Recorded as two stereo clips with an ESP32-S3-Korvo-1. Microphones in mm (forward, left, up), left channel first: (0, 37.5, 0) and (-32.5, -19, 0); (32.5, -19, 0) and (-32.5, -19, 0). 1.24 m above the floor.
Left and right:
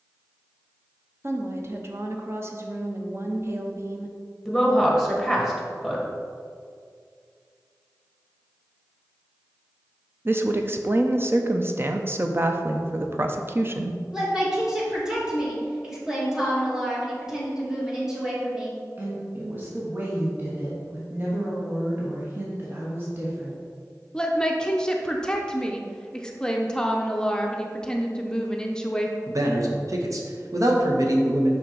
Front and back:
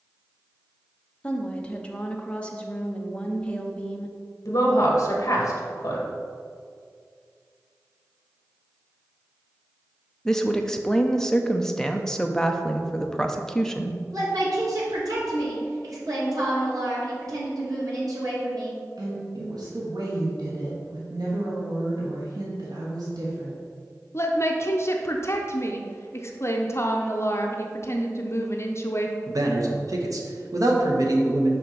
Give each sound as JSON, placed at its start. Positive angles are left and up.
{"t": 1.2, "sound": "a woman speaking", "azimuth_deg": -70, "distance_m": 0.8}
{"t": 4.5, "sound": "a woman speaking", "azimuth_deg": -35, "distance_m": 1.5}
{"t": 10.2, "sound": "a woman speaking", "azimuth_deg": -80, "distance_m": 0.5}
{"t": 14.1, "sound": "a woman speaking", "azimuth_deg": 160, "distance_m": 1.9}
{"t": 19.0, "sound": "a woman speaking", "azimuth_deg": -175, "distance_m": 1.3}
{"t": 24.1, "sound": "a woman speaking", "azimuth_deg": -15, "distance_m": 0.6}
{"t": 29.3, "sound": "a man speaking", "azimuth_deg": -150, "distance_m": 1.0}